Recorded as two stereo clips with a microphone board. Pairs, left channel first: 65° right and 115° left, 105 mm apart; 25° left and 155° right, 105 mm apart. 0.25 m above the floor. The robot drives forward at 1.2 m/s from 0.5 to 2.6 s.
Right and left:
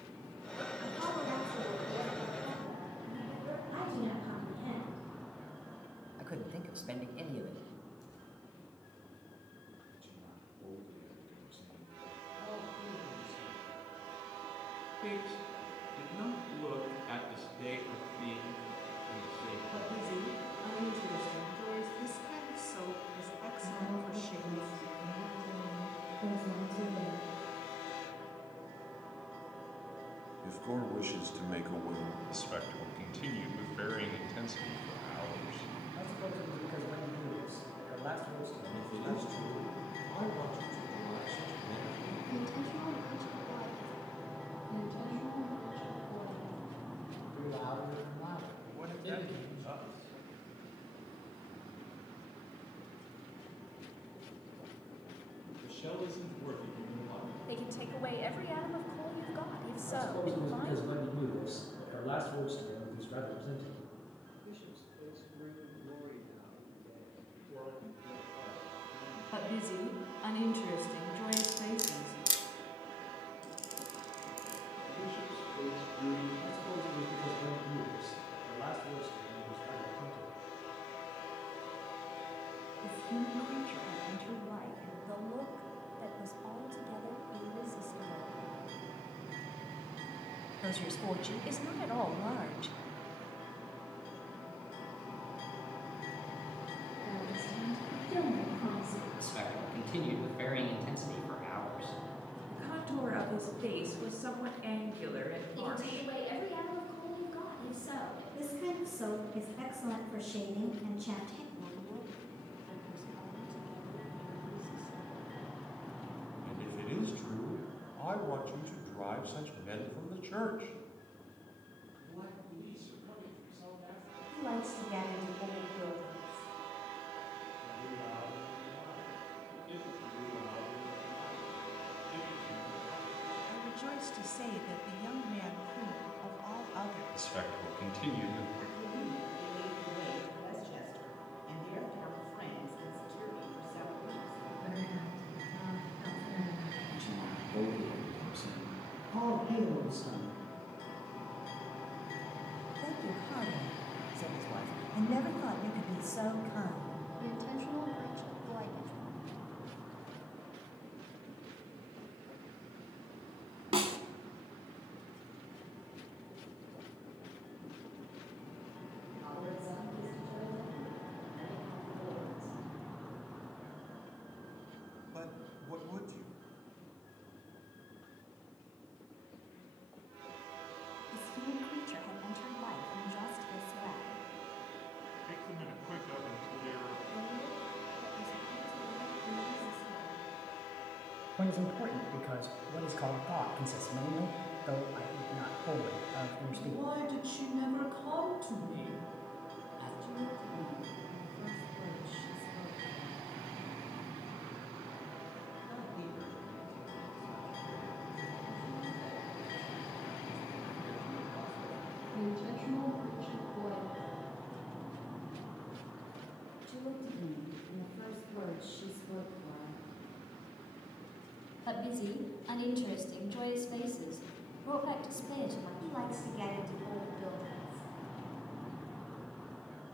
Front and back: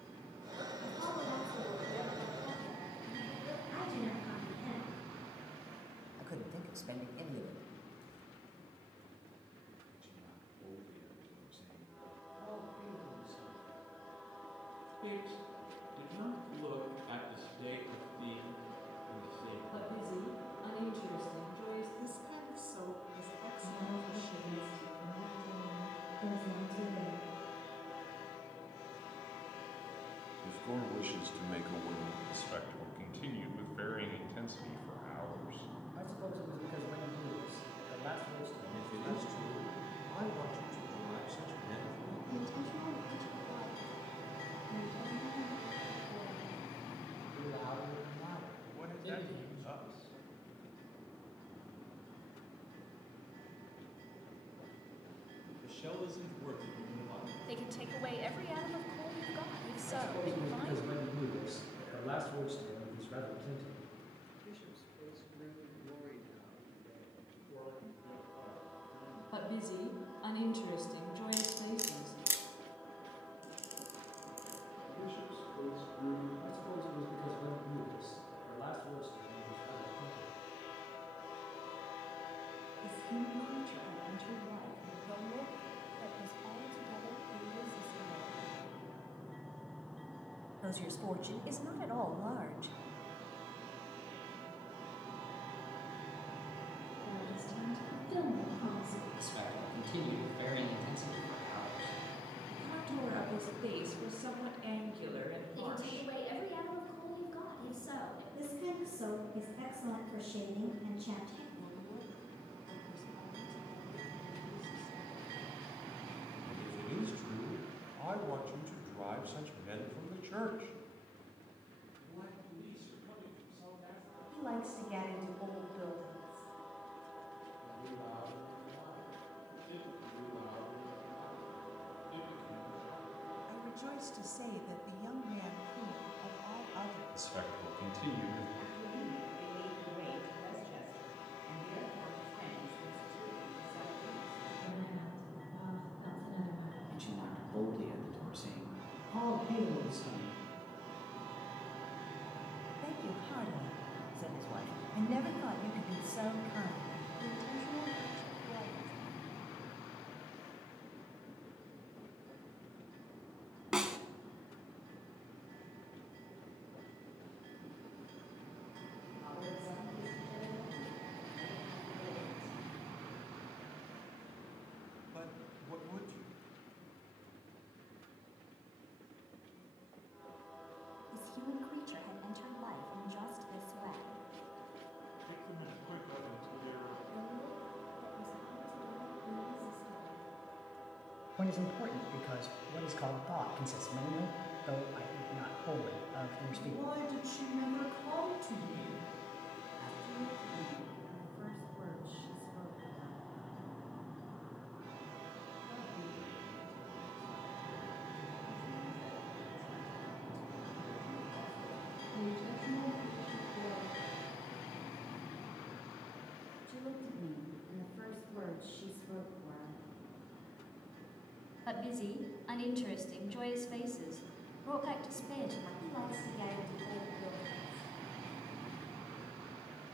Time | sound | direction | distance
0.8 | a woman speaking | 35° left | 2.5 m
3.7 | a woman speaking | 110° left | 4.5 m
6.2 | a man speaking | 175° left | 1.1 m
8.0 | tearing paper | 15° right | 3 m
9.9 | a man speaking | 125° left | 4 m
15.0 | a man speaking | 160° right | 2 m
19.7 | a woman speaking | 55° left | 1.8 m
22.0 | a woman speaking | 150° right | 2 m
23.6 | a woman speaking | 70° left | 4 m
30.4 | a man speaking | 145° left | 1.1 m
32.3 | a man speaking | 5° left | 1.3 m
36.0 | a man speaking | 150° left | 1.3 m
38.6 | a man speaking | 75° right | 3.5 m
42.3 | a woman speaking | 115° right | 2 m
44.7 | a woman speaking | 45° right | 5.5 m
47.2 | a man speaking | 25° right | 6.5 m
48.6 | a man speaking | 90° left | 1.1 m
55.6 | a man speaking | 70° right | 4.5 m
57.5 | a woman speaking | 75° right | 0.9 m
59.9 | a man speaking | 70° right | 4.5 m
64.4 | a man speaking | 110° left | 3.5 m
67.3 | a man speaking | 35° left | 4 m
69.3 | a woman speaking | 5° right | 1.8 m
71.3 | cutlery clinking | 95° right | 1.0 m
74.9 | a man speaking | 5° right | 3.5 m
76.4 | a man speaking | 25° left | 1.8 m
82.8 | a woman speaking | 140° right | 3 m
85.0 | a woman speaking | 140° left | 1.1 m
90.6 | a woman speaking | 140° right | 1.0 m
97.0 | a woman speaking | 5° right | 5.5 m
99.2 | a man speaking | 140° right | 3 m
102.5 | a woman speaking | straight behind | 3.5 m
105.5 | a woman speaking | 25° right | 4 m
108.3 | a woman speaking | straight behind | 2.5 m
111.5 | a woman speaking | 35° left | 1.8 m
116.4 | a man speaking | 115° right | 1.6 m
122.0 | a man speaking | 140° left | 6.5 m
124.3 | a woman speaking | 135° left | 1.8 m
127.6 | a man speaking | 85° left | 5.5 m
129.9 | a man speaking | 25° left | 4.5 m
133.5 | a woman speaking | 145° right | 1.1 m
137.1 | a man speaking | 140° right | 1.9 m
138.6 | a woman speaking | 80° right | 6 m
144.6 | a woman speaking | 20° left | 4.5 m
146.9 | a man speaking | 120° left | 7 m
152.8 | a man speaking | 95° right | 1.1 m
157.2 | a woman speaking | 65° left | 1.2 m
163.7 | a snare drum | 120° left | 0.8 m
169.2 | a man speaking | 115° left | 4.5 m
175.1 | a man speaking | 150° left | 1.3 m
181.1 | a woman speaking | 120° right | 1.3 m
185.3 | a man speaking | 20° left | 2 m
187.1 | a woman speaking | 160° right | 3 m
191.4 | a man speaking | 130° left | 1.0 m
196.5 | a man speaking | 150° left | 3.5 m
200.0 | a woman speaking | 130° left | 3 m
205.6 | a man speaking | 115° right | 1.9 m
212.1 | a woman speaking | 30° left | 3 m
216.7 | a woman speaking | 50° right | 4 m
221.7 | a woman speaking | 60° right | 1.7 m
225.8 | a woman speaking | 30° left | 1.9 m